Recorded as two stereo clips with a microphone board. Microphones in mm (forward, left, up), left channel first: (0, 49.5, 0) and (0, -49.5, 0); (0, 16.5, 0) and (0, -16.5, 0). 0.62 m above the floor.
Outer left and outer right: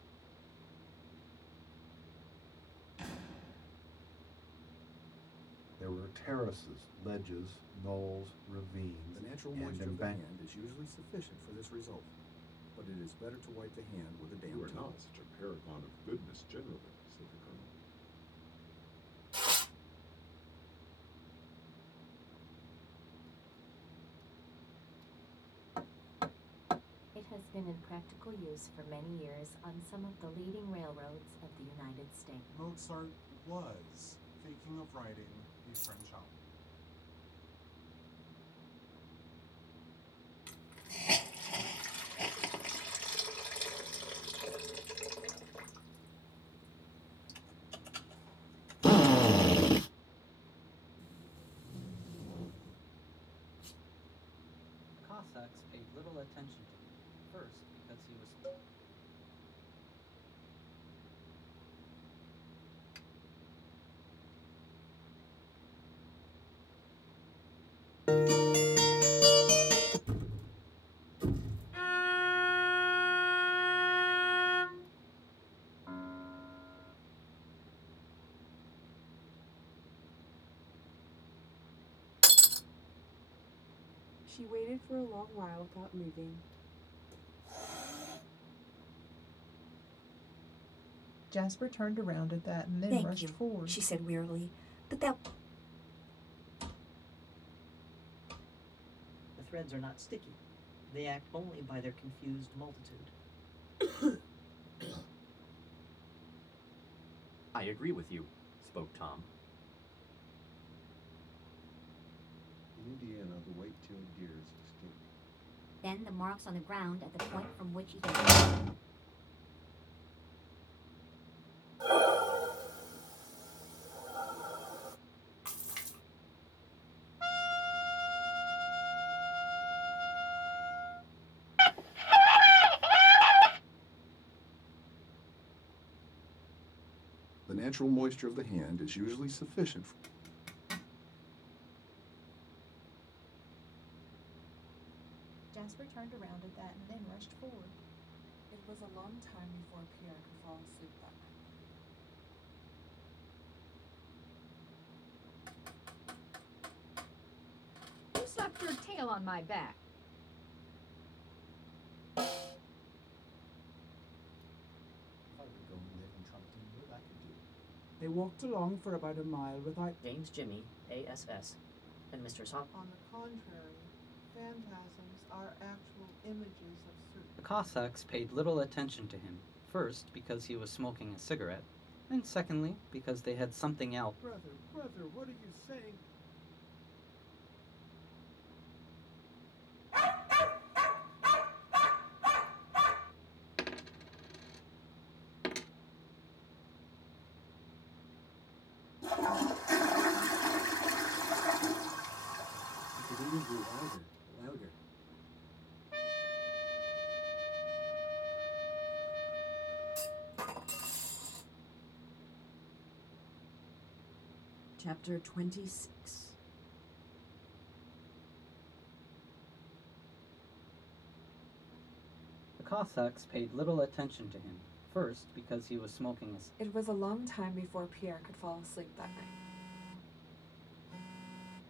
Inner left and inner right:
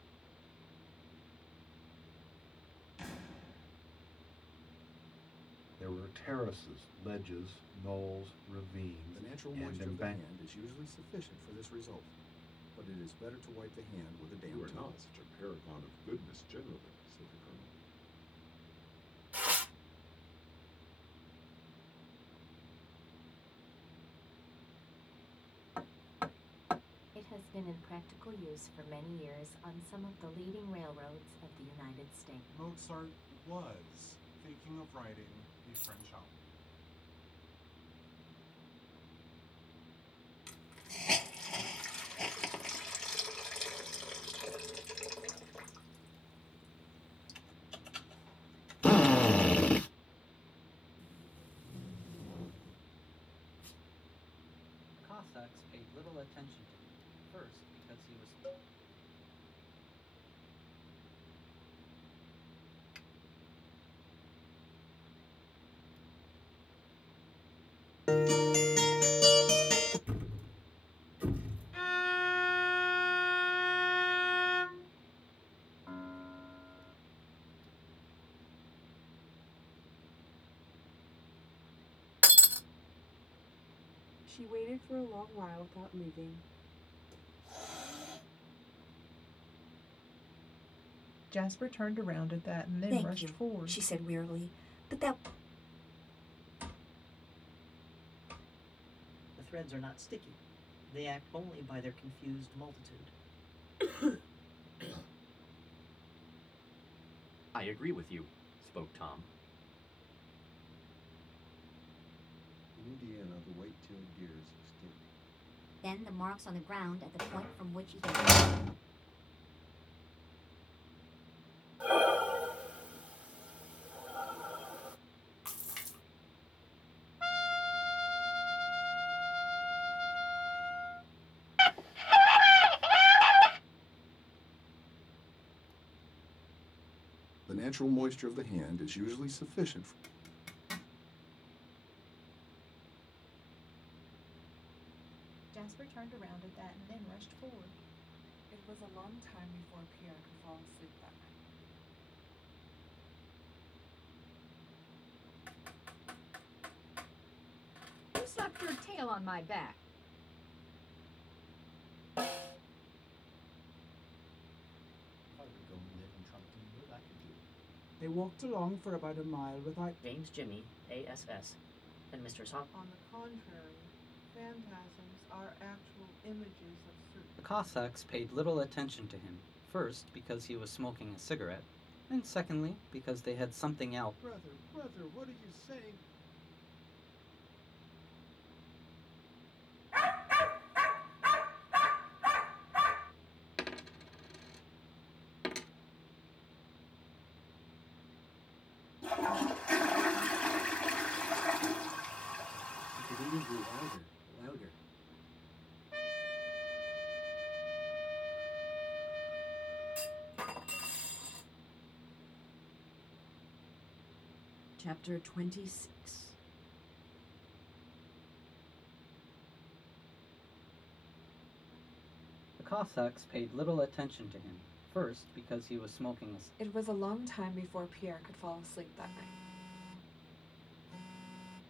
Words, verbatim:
There were terraces, ledges, knolls, ravines, the natural moisture of the hand is usually sufficient for this result, but it is better to wipe the hand with a damp towel. You are not such a paragon of goodness generally, said the colonel. It has been in practical use for many years on some of the leading railroads of the United States. Mozart was thinking of writing a French opera. The Cossacks paid little attention to him, first because he was She waited for a long while without moving. Jasper turned around at that and then Thank rushed you, forward. She said wearily, but that... The threads are not sticky. They act only by their confused multitude. I agree with you, spoke Tom. In Indiana, the white-tailed deer is extinct. Then the marks on the ground at the point from which he came. The natural moisture of the hand is usually sufficient for Jasper turned around at that and then rushed forward. It was a long time before Pierre could fall asleep that night. Who slapped your tail on my back? If I were going to live in Trumpton Wood, I could do it. They walked along for about a mile without James Jimmy, A S S, and Mister Son. On the contrary, phantasms are actual images of certain... The Cossacks paid little attention to him, first because he was smoking a cigarette, and secondly because they had something else. Brother, brother, what are you saying? Louder, louder. Chapter twenty-six. The Cossacks paid little attention to him, first because he was smoking a... It was a long time before Pierre could fall asleep that night.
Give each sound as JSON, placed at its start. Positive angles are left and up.
{"t": 3.0, "sound": "an explosion", "side_deg": -5, "distance_m": 0.7}
{"t": 5.8, "sound": "a man speaking", "side_deg": -40, "distance_m": 1.3}
{"t": 9.1, "sound": "a man speaking", "side_deg": 20, "distance_m": 0.6}
{"t": 14.5, "sound": "a man speaking", "side_deg": 15, "distance_m": 0.7}
{"t": 19.3, "sound": "tearing paper", "side_deg": -55, "distance_m": 0.6}
{"t": 25.8, "sound": "hammering", "side_deg": -65, "distance_m": 1.2}
{"t": 27.1, "sound": "a woman speaking", "side_deg": 5, "distance_m": 1.1}
{"t": 32.5, "sound": "a man speaking", "side_deg": 30, "distance_m": 1.3}
{"t": 35.7, "sound": "keys jangling", "side_deg": -40, "distance_m": 0.6}
{"t": 40.5, "sound": "a hiss", "side_deg": 15, "distance_m": 0.9}
{"t": 47.4, "sound": "typing on a keyboard", "side_deg": -25, "distance_m": 0.8}
{"t": 48.8, "sound": "a drill", "side_deg": 40, "distance_m": 1.2}
{"t": 51.0, "sound": "tape being pulled", "side_deg": 60, "distance_m": 1.0}
{"t": 55.0, "sound": "a man speaking", "side_deg": -30, "distance_m": 1.1}
{"t": 58.4, "sound": "a cowbell", "side_deg": -30, "distance_m": 1.3}
{"t": 63.0, "sound": "a finger snap", "side_deg": -25, "distance_m": 1.4}
{"t": 68.1, "sound": "a guitar", "side_deg": 15, "distance_m": 0.6}
{"t": 70.1, "sound": "a thud", "side_deg": -55, "distance_m": 0.5}
{"t": 71.7, "sound": "a violin", "side_deg": 20, "distance_m": 0.7}
{"t": 75.9, "sound": "a piano", "side_deg": -20, "distance_m": 0.9}
{"t": 82.2, "sound": "breaking glass", "side_deg": -80, "distance_m": 0.9}
{"t": 84.3, "sound": "a woman speaking", "side_deg": -20, "distance_m": 1.1}
{"t": 87.1, "sound": "a hiss", "side_deg": -20, "distance_m": 0.8}
{"t": 91.3, "sound": "a woman speaking", "side_deg": 40, "distance_m": 0.7}
{"t": 92.9, "sound": "a woman speaking", "side_deg": -5, "distance_m": 0.8}
{"t": 95.2, "sound": "an alarm clock", "side_deg": -70, "distance_m": 0.7}
{"t": 99.4, "sound": "a man speaking", "side_deg": -10, "distance_m": 1.2}
{"t": 103.8, "sound": "a cough", "side_deg": -40, "distance_m": 0.8}
{"t": 107.5, "sound": "a man speaking", "side_deg": 25, "distance_m": 0.7}
{"t": 112.8, "sound": "a man speaking", "side_deg": -10, "distance_m": 0.9}
{"t": 115.8, "sound": "a woman speaking", "side_deg": -15, "distance_m": 0.8}
{"t": 117.2, "sound": "a rattle", "side_deg": 5, "distance_m": 1.0}
{"t": 121.8, "sound": "breathing", "side_deg": -40, "distance_m": 0.6}
{"t": 125.5, "sound": "a splash", "side_deg": -10, "distance_m": 1.1}
{"t": 127.2, "sound": "a trumpet", "side_deg": -35, "distance_m": 1.1}
{"t": 131.6, "sound": "a scream", "side_deg": -15, "distance_m": 1.0}
{"t": 137.5, "sound": "a man speaking", "side_deg": 10, "distance_m": 0.6}
{"t": 140.0, "sound": "a zipper", "side_deg": -5, "distance_m": 0.7}
{"t": 145.5, "sound": "a woman speaking", "side_deg": -40, "distance_m": 0.9}
{"t": 148.5, "sound": "a woman speaking", "side_deg": -50, "distance_m": 1.5}
{"t": 155.5, "sound": "typing on a keyboard", "side_deg": -50, "distance_m": 1.1}
{"t": 158.2, "sound": "a woman speaking", "side_deg": 10, "distance_m": 0.5}
{"t": 162.2, "sound": "a snare drum", "side_deg": -85, "distance_m": 1.2}
{"t": 165.3, "sound": "a man speaking", "side_deg": -45, "distance_m": 1.6}
{"t": 168.0, "sound": "a woman speaking", "side_deg": 20, "distance_m": 0.6}
{"t": 170.0, "sound": "a man speaking", "side_deg": 30, "distance_m": 0.7}
{"t": 172.7, "sound": "a woman speaking", "side_deg": -40, "distance_m": 1.3}
{"t": 177.4, "sound": "a man speaking", "side_deg": 5, "distance_m": 0.6}
{"t": 184.2, "sound": "a man speaking", "side_deg": 20, "distance_m": 0.6}
{"t": 189.9, "sound": "a dog barking", "side_deg": -85, "distance_m": 1.0}
{"t": 193.6, "sound": "a dropped coin", "side_deg": 10, "distance_m": 0.7}
{"t": 199.0, "sound": "a toilet flushing", "side_deg": 35, "distance_m": 0.7}
{"t": 203.0, "sound": "a man speaking", "side_deg": -30, "distance_m": 1.1}
{"t": 205.9, "sound": "a trumpet", "side_deg": -10, "distance_m": 1.0}
{"t": 209.9, "sound": "a clunk", "side_deg": -35, "distance_m": 1.0}
{"t": 214.8, "sound": "a woman speaking", "side_deg": 25, "distance_m": 0.6}
{"t": 222.6, "sound": "a man speaking", "side_deg": -25, "distance_m": 0.7}
{"t": 226.6, "sound": "a woman speaking", "side_deg": 20, "distance_m": 1.2}
{"t": 229.0, "sound": "a phone buzzing", "side_deg": -10, "distance_m": 0.7}